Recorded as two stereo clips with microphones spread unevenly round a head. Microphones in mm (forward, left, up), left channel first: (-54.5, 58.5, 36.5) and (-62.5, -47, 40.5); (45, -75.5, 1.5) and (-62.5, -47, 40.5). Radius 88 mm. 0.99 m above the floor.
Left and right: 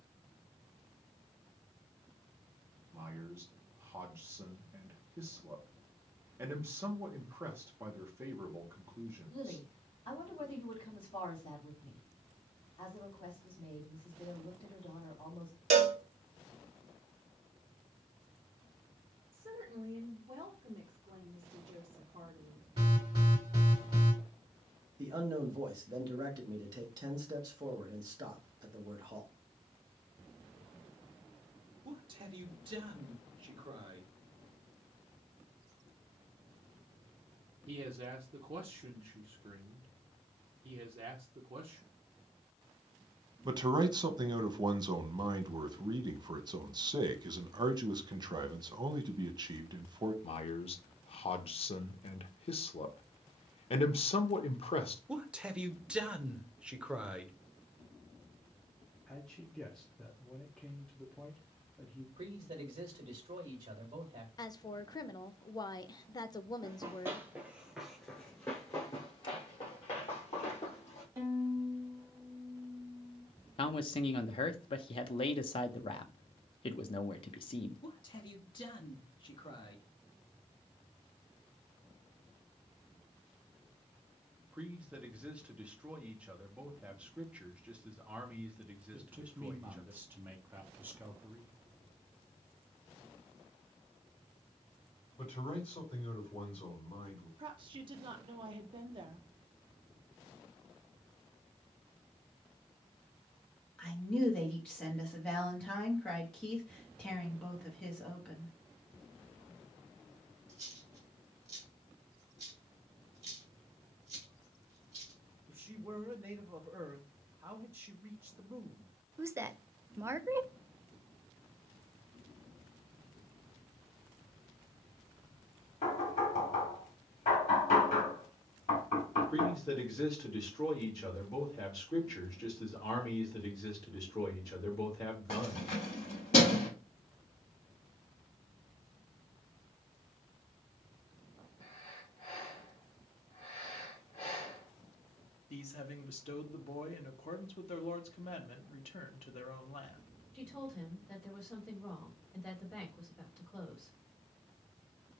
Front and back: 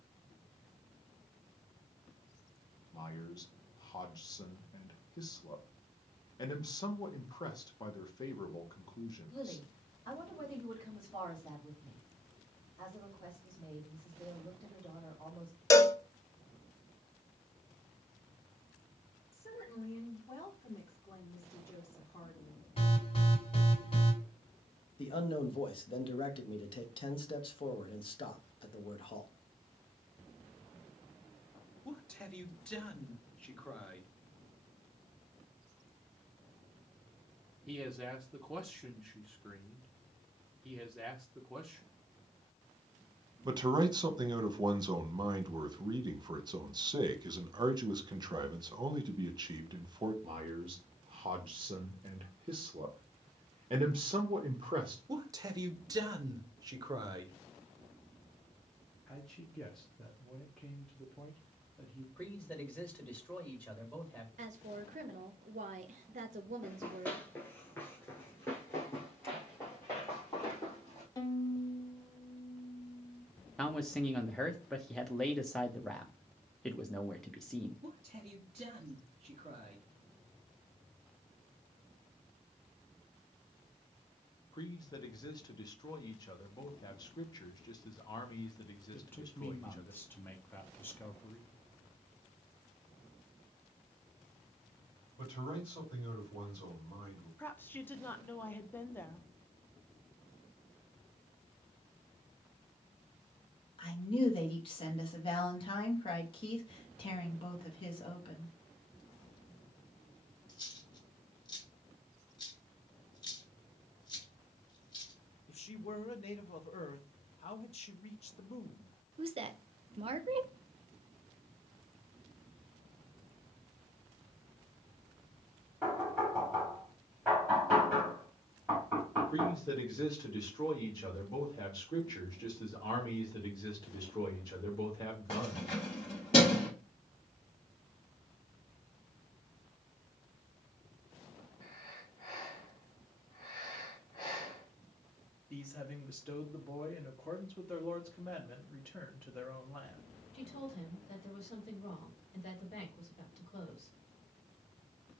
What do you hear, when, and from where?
2.9 s a man speaking: 30° right, 0.9 m
9.3 s a woman speaking: 55° left, 1.8 m
15.7 s a cowbell: 80° right, 0.6 m
19.3 s a woman speaking: 55° right, 1.3 m
22.8 s an alarm: 40° right, 1.8 m
25.0 s a man speaking: 35° right, 0.9 m
31.9 s a man speaking: 80° right, 1.0 m
37.7 s a man speaking: 90° right, 0.6 m
43.5 s a man speaking: 140° right, 0.7 m
50.2 s a man speaking: 105° left, 0.6 m
55.1 s a man speaking: 155° right, 0.7 m
59.1 s a man speaking: 20° left, 0.9 m
62.2 s a man speaking: 90° right, 1.2 m
64.4 s a woman speaking: 130° left, 0.6 m
66.6 s running footsteps: 115° right, 1.1 m; by 71.0 s 75° left, 1.9 m
71.2 s a violin: 35° right, 1.1 m
73.6 s a man speaking: 60° left, 0.5 m
77.8 s a man speaking: 115° left, 1.4 m
84.5 s a man speaking: 15° right, 0.8 m
88.9 s a man speaking: 30° right, 0.7 m
95.2 s a man speaking: 50° left, 2.0 m
97.4 s a woman speaking: 65° right, 0.6 m
103.8 s a woman speaking: 5° left, 1.0 m
110.5 s a dropped coin: 65° right, 1.2 m
115.5 s a man speaking: 20° right, 0.7 m
119.2 s a woman speaking: 155° right, 0.5 m
125.8 s knocking: 80° left, 1.6 m
129.3 s a man speaking: 30° left, 1.5 m
135.3 s keys jangling: 40° left, 1.3 m
141.6 s breathing: 40° left, 1.9 m
145.5 s a man speaking: 65° left, 0.8 m
150.3 s a woman speaking: 10° left, 1.5 m